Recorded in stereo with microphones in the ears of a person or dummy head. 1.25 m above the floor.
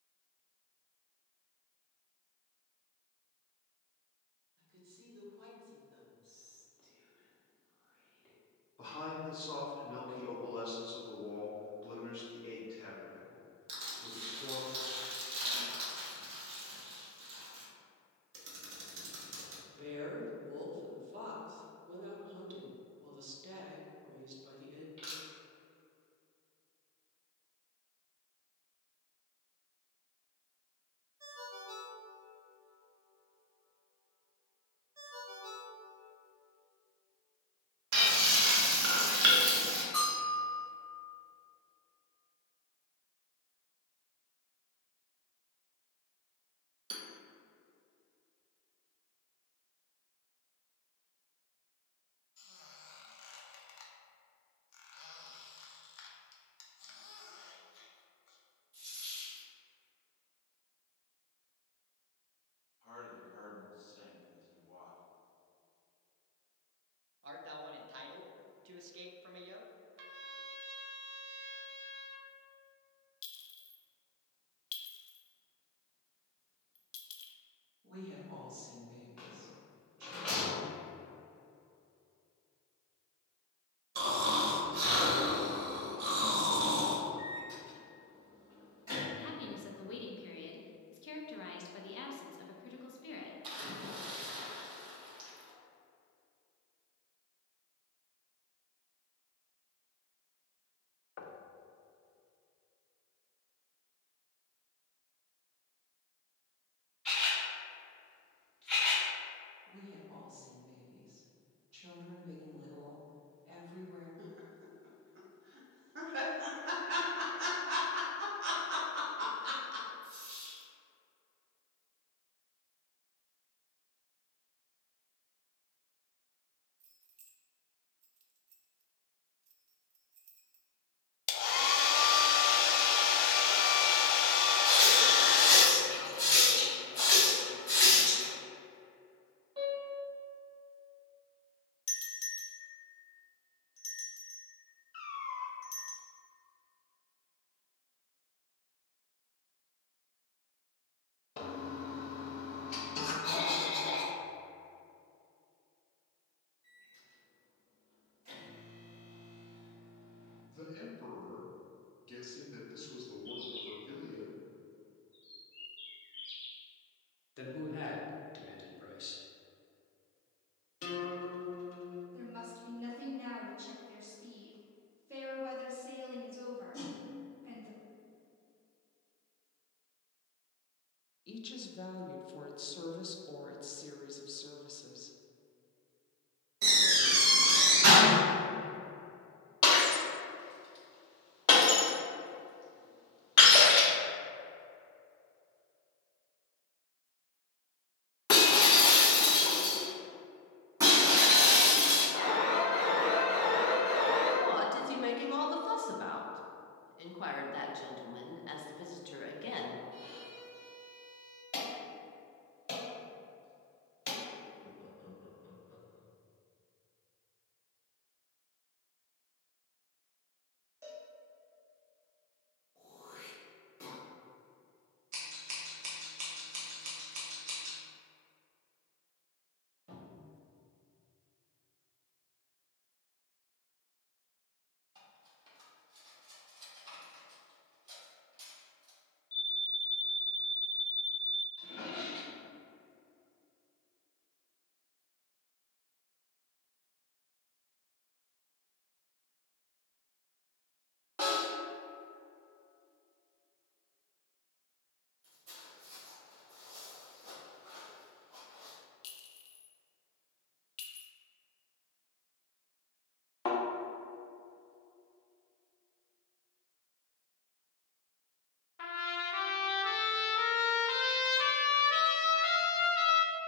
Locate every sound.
4.6 s a woman speaking: 55° right (ahead or behind), 1.0 m
6.2 s whispering: 5° left (ahead or behind), 1.5 m
8.8 s a man speaking: 25° left (ahead or behind), 1.7 m
13.7 s crushing: 35° right (ahead or behind), 0.9 m
18.3 s typing on a keyboard: 70° right (ahead or behind), 0.7 m
19.7 s a woman speaking: 40° right (ahead or behind), 1.1 m
25.0 s crushing: 30° right (ahead or behind), 1.3 m
31.2 s a ringtone: 15° right (ahead or behind), 0.8 m
37.9 s frying: 65° right (ahead or behind), 0.6 m
39.9 s a bell: 10° left (ahead or behind), 2.0 m
46.9 s hammering: 30° right (ahead or behind), 0.8 m
52.4 s a squeak: 65° left (ahead or behind), 0.7 m
58.7 s a dropped coin: 35° right (ahead or behind), 2.0 m
62.8 s a man speaking: 45° left (ahead or behind), 1.9 m
67.2 s a man speaking: 75° right (ahead or behind), 0.6 m
70.0 s a trumpet: 65° right (ahead or behind), 0.5 m
73.2 s a clink: 70° left (ahead or behind), 0.6 m
77.8 s a woman speaking: 60° right (ahead or behind), 1.5 m
79.2 s a rattle: 5° left (ahead or behind), 1.3 m
84.0 s snoring: 55° right (ahead or behind), 1.1 m
87.2 s a microwave: 25° right (ahead or behind), 1.9 m
89.2 s a woman speaking: 55° left (ahead or behind), 0.7 m
93.4 s a splash: 30° right (ahead or behind), 0.6 m
101.2 s knocking: 65° left (ahead or behind), 0.5 m
107.0 s a camera shutter: 5° left (ahead or behind), 2.0 m
109.7 s a woman speaking: 25° right (ahead or behind), 1.6 m
114.2 s laughter: 60° right (ahead or behind), 0.8 m
120.0 s a dropped coin: 45° right (ahead or behind), 0.7 m
126.8 s keys jangling: 40° right (ahead or behind), 0.5 m
131.3 s a hair dryer: 55° left (ahead or behind), 0.5 m
134.7 s a running tap: 15° left (ahead or behind), 1.4 m
139.6 s a piano: 25° right (ahead or behind), 0.9 m
141.9 s a doorbell: 35° left (ahead or behind), 1.0 m
144.9 s a cat meowing: 50° left (ahead or behind), 0.8 m
151.4 s a toilet flushing: 45° left (ahead or behind), 0.9 m
153.2 s a cough: 45° left (ahead or behind), 1.2 m
156.6 s a microwave: 40° right (ahead or behind), 1.5 m
160.5 s a man speaking: 30° left (ahead or behind), 1.5 m
163.2 s a bird: 10° left (ahead or behind), 0.8 m
167.4 s a man speaking: 75° left (ahead or behind), 0.9 m
170.8 s a guitar: 50° left (ahead or behind), 1.0 m
172.1 s a woman speaking: 15° right (ahead or behind), 0.6 m
176.7 s a whoosh: 20° left (ahead or behind), 1.9 m
181.3 s a woman speaking: 30° left (ahead or behind), 0.5 m
186.6 s a door slam: 60° right (ahead or behind), 0.6 m
189.6 s breaking glass: 35° left (ahead or behind), 1.7 m
198.3 s breaking glass: 25° left (ahead or behind), 0.5 m
200.8 s breaking glass: 20° right (ahead or behind), 1.0 m
202.1 s an alarm: 35° left (ahead or behind), 1.2 m
204.4 s a woman speaking: 60° left (ahead or behind), 0.6 m
209.9 s a violin: 25° right (ahead or behind), 1.7 m
211.5 s an alarm: 45° left (ahead or behind), 1.4 m
214.6 s laughter: 20° left (ahead or behind), 1.1 m
220.8 s a cowbell: 15° right (ahead or behind), 0.6 m
222.8 s throat clearing: 15° left (ahead or behind), 1.4 m
225.1 s scissors: 45° right (ahead or behind), 0.7 m
229.9 s a cupboard door: 45° right (ahead or behind), 1.2 m
234.9 s cutlery clinking: 25° right (ahead or behind), 1.3 m
239.3 s an alarm: 15° left (ahead or behind), 1.1 m
241.6 s a drawer: 25° left (ahead or behind), 1.6 m
251.2 s a snare drum: 15° right (ahead or behind), 1.2 m
255.2 s footsteps: 40° right (ahead or behind), 1.7 m; by 258.8 s 5° right (ahead or behind), 2.5 m
259.0 s a clink: 45° left (ahead or behind), 0.7 m
263.4 s a thud: 25° left (ahead or behind), 0.9 m
268.8 s a trumpet: 65° left (ahead or behind), 0.6 m